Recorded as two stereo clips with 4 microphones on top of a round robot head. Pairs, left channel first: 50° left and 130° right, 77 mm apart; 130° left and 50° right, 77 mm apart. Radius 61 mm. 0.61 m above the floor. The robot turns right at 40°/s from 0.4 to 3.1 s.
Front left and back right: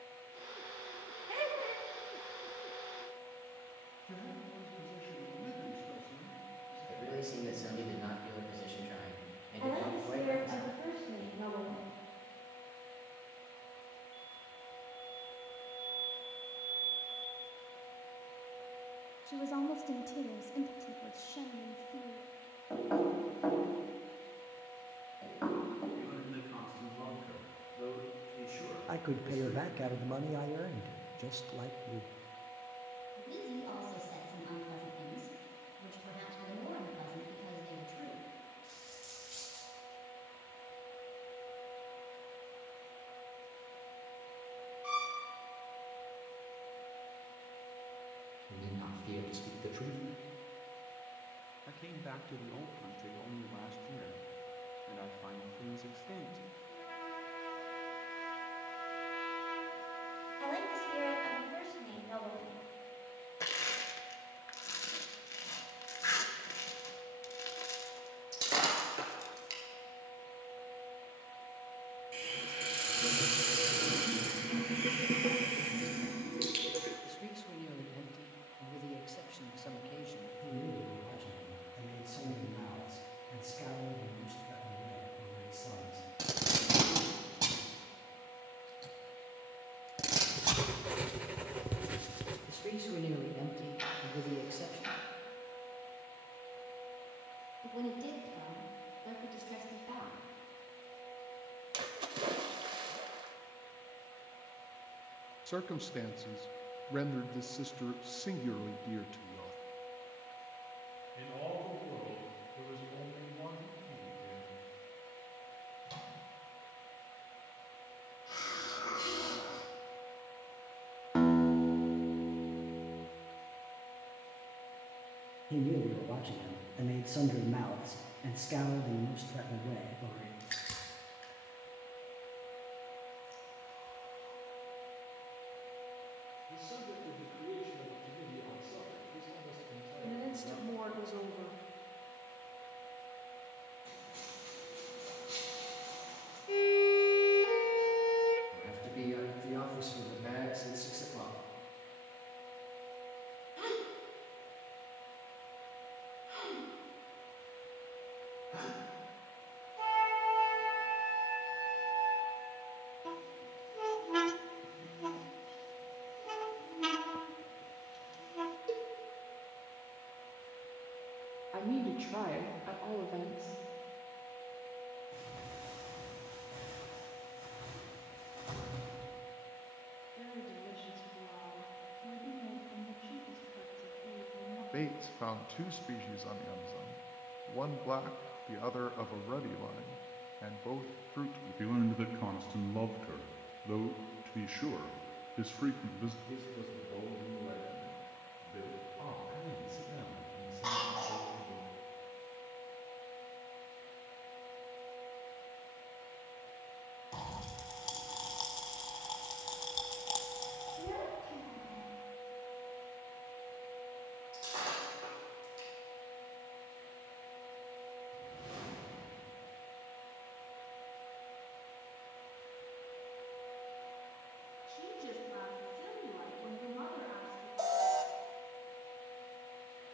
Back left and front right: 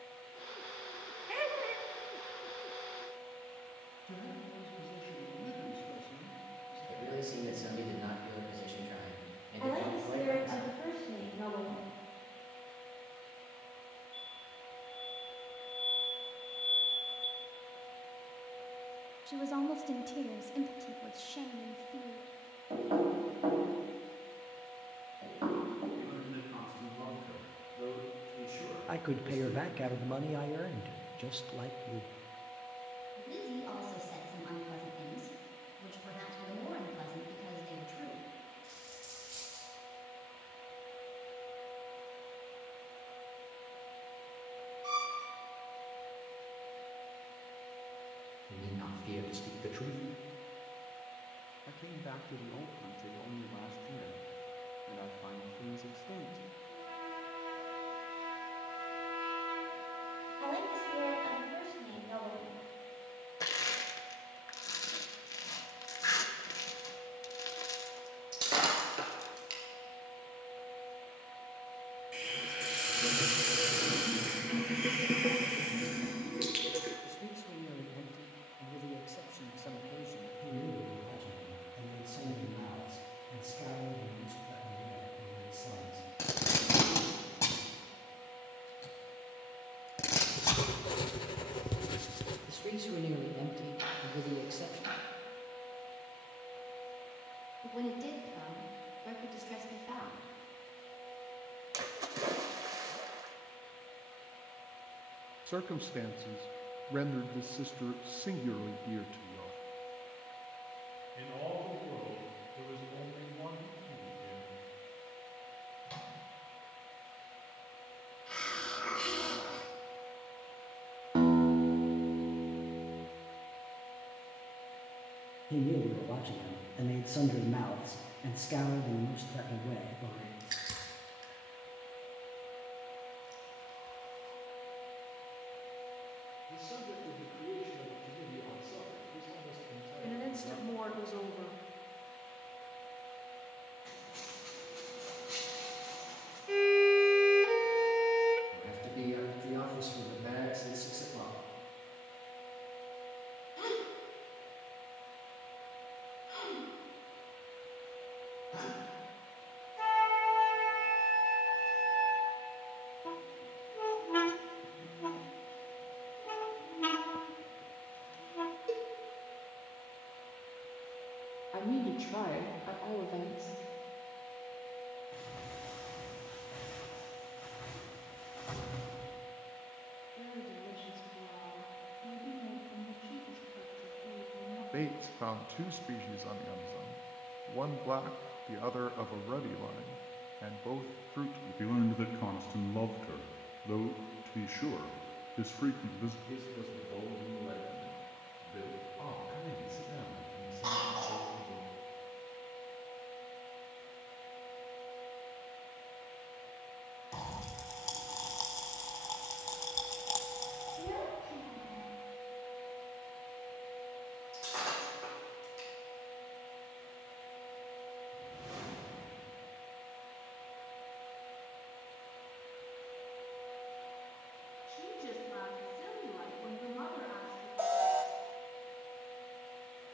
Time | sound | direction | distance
1.3 | laughter | 135° right | 1.6 m
4.1 | a man speaking | 120° left | 3 m
6.9 | a man speaking | 55° right | 3.5 m
9.6 | a woman speaking | 145° right | 2.5 m
14.1 | an explosion | 140° left | 0.5 m
19.3 | a woman speaking | 35° left | 0.9 m
22.7 | knocking | 40° right | 3.5 m
26.0 | a man speaking | 70° right | 7.5 m
28.9 | a man speaking | 120° right | 0.8 m
33.2 | a woman speaking | 130° right | 6 m
38.6 | a dropped coin | 45° right | 7.5 m
44.8 | a violin | 60° right | 2 m
48.5 | a man speaking | 130° right | 2.5 m
51.7 | a man speaking | 140° left | 1.2 m
56.7 | a trumpet | 35° right | 1.9 m
60.4 | a woman speaking | 40° right | 3 m
63.4 | crushing | 100° left | 1.0 m
68.3 | breaking glass | 85° right | 2 m
72.1 | a hiss | 130° right | 2.0 m
77.0 | a man speaking | 135° left | 1.4 m
80.4 | a man speaking | 40° right | 4.5 m
86.2 | tape being pulled | 175° right | 1.3 m
90.4 | writing | 160° left | 0.6 m
92.5 | a man speaking | 65° right | 2 m
93.8 | ticking | 25° right | 4.5 m
97.6 | a woman speaking | 135° right | 2.5 m
101.7 | a splash | 100° right | 0.6 m
105.5 | a man speaking | 30° right | 0.5 m
111.2 | a man speaking | 85° right | 4 m
115.8 | a microwave | 155° right | 2 m
118.3 | a hiss | 55° left | 1.1 m
121.2 | a guitar | 30° right | 0.7 m
125.5 | a man speaking | straight behind | 1.4 m
130.4 | a crack | 20° right | 3 m
136.5 | a man speaking | 125° right | 2 m
140.0 | a woman speaking | 155° right | 1.8 m
143.8 | footsteps | 135° right | 3.5 m
146.5 | a violin | 30° left | 0.7 m
148.5 | a man speaking | 55° right | 4.5 m
153.6 | a gasp | 165° left | 3 m
159.8 | a flute | 145° right | 6 m
163.1 | a squeak | 160° left | 0.6 m
168.7 | a cowbell | 100° right | 1.7 m
171.5 | a woman speaking | 170° left | 1.1 m
175.1 | crumpling | 155° right | 6.5 m
180.2 | a woman speaking | 130° left | 2 m
184.7 | a man speaking | 5° right | 0.6 m
191.6 | a man speaking | 165° left | 0.7 m
196.2 | a man speaking | 120° right | 4.5 m
199.0 | a man speaking | 155° right | 3 m
200.6 | a cough | 40° right | 5 m
207.1 | a pop | 85° left | 0.6 m
210.8 | a child speaking | 90° right | 5 m
214.3 | breaking glass | 110° right | 6.5 m
218.1 | a whoosh | 95° right | 3.5 m
224.7 | a woman speaking | 155° right | 5.5 m
227.6 | an alarm | 110° right | 1.3 m